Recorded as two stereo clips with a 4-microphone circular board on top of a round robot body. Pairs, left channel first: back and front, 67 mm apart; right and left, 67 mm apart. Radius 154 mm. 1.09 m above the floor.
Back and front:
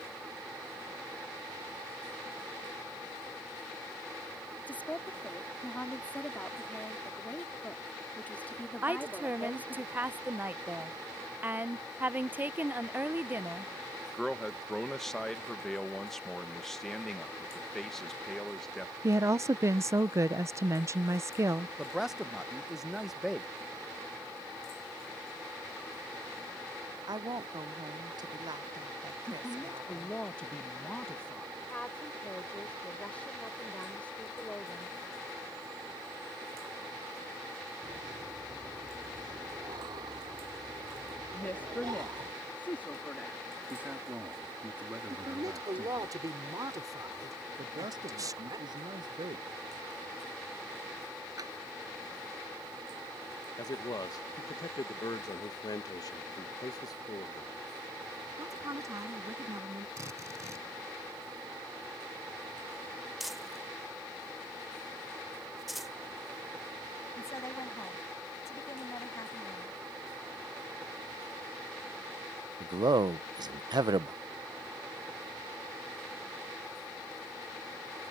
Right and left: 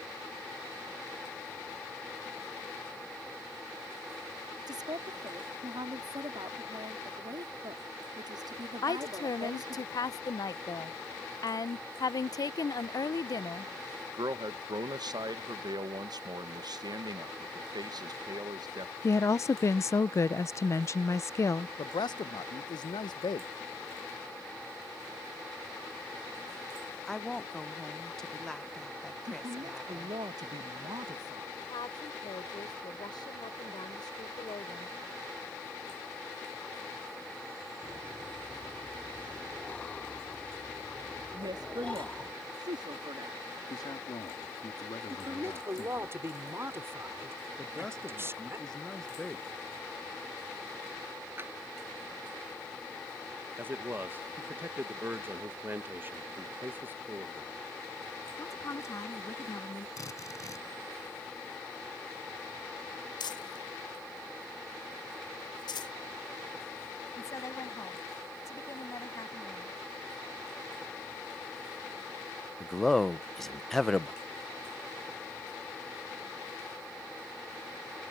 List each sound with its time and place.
4.7 s a woman speaking: 110° left
8.8 s a woman speaking: 65° right
14.1 s a man speaking: 95° left
19.0 s a woman speaking: 45° right
21.8 s a man speaking: 85° right
27.1 s a woman speaking: 5° right
29.2 s a man speaking: 105° left
31.7 s a woman speaking: 110° right
37.8 s laughter: 15° right
41.3 s a woman speaking: 110° left
43.7 s a man speaking: 70° right
45.1 s a man speaking: 35° left
47.6 s a man speaking: 10° right
51.4 s tapping: 30° left
53.6 s a man speaking: 150° left
58.4 s a woman speaking: 40° right
60.0 s a drill: 50° right
63.2 s crumpling: 90° right
67.2 s a woman speaking: 135° right
72.6 s a man speaking: 5° right